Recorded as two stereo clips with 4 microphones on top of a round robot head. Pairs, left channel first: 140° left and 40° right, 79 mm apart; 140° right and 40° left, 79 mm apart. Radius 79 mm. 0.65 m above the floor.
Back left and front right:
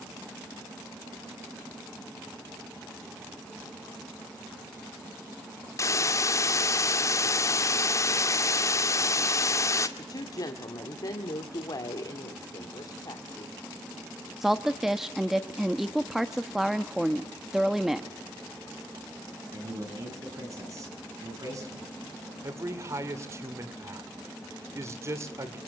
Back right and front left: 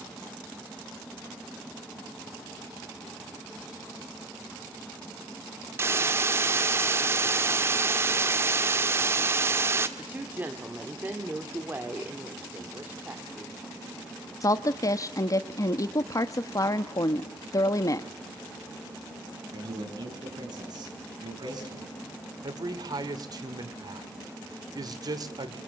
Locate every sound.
5.8 s a hiss: 95° left, 1.6 m
10.0 s a woman speaking: 105° left, 1.9 m
14.4 s a woman speaking: 125° right, 0.9 m
19.5 s a man speaking: 10° left, 7 m
22.4 s a man speaking: 10° left, 2.5 m